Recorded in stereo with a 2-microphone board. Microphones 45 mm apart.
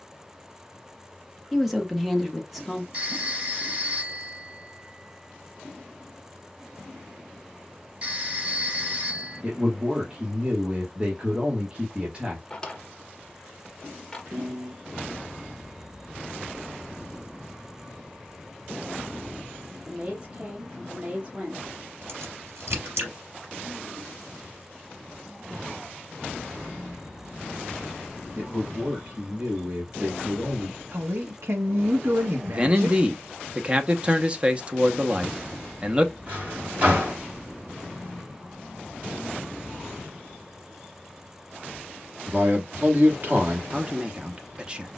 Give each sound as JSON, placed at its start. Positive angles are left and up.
{"t": 1.5, "sound": "a woman speaking", "side_deg": -5, "distance_m": 1.3}
{"t": 2.9, "sound": "a phone ringing", "side_deg": -30, "distance_m": 1.8}
{"t": 9.4, "sound": "a man speaking", "side_deg": -30, "distance_m": 1.3}
{"t": 12.5, "sound": "a drawer", "side_deg": 15, "distance_m": 1.2}
{"t": 14.3, "sound": "a piano", "side_deg": -55, "distance_m": 0.9}
{"t": 19.9, "sound": "a woman speaking", "side_deg": -35, "distance_m": 2.0}
{"t": 22.0, "sound": "a crack", "side_deg": -65, "distance_m": 3.0}
{"t": 28.4, "sound": "a man speaking", "side_deg": -45, "distance_m": 3.5}
{"t": 30.9, "sound": "a man speaking", "side_deg": -70, "distance_m": 0.9}
{"t": 32.5, "sound": "a man speaking", "side_deg": -30, "distance_m": 0.8}
{"t": 36.3, "sound": "a drawer", "side_deg": -40, "distance_m": 3.5}
{"t": 42.3, "sound": "a man speaking", "side_deg": -45, "distance_m": 1.1}
{"t": 43.7, "sound": "a man speaking", "side_deg": -25, "distance_m": 0.7}